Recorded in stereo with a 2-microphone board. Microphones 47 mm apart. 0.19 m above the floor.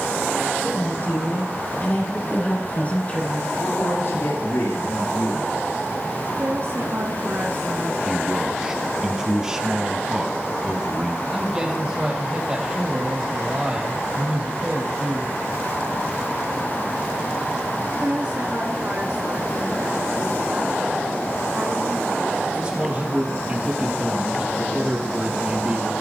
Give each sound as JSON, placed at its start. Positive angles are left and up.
{"t": 0.6, "sound": "a woman speaking", "side_deg": 45, "distance_m": 6.0}
{"t": 3.6, "sound": "a man speaking", "side_deg": 70, "distance_m": 10.0}
{"t": 6.4, "sound": "a woman speaking", "side_deg": -65, "distance_m": 4.5}
{"t": 8.1, "sound": "a man speaking", "side_deg": -10, "distance_m": 1.9}
{"t": 11.3, "sound": "a man speaking", "side_deg": -15, "distance_m": 6.5}
{"t": 18.0, "sound": "a woman speaking", "side_deg": -35, "distance_m": 4.0}
{"t": 22.5, "sound": "a man speaking", "side_deg": -20, "distance_m": 6.5}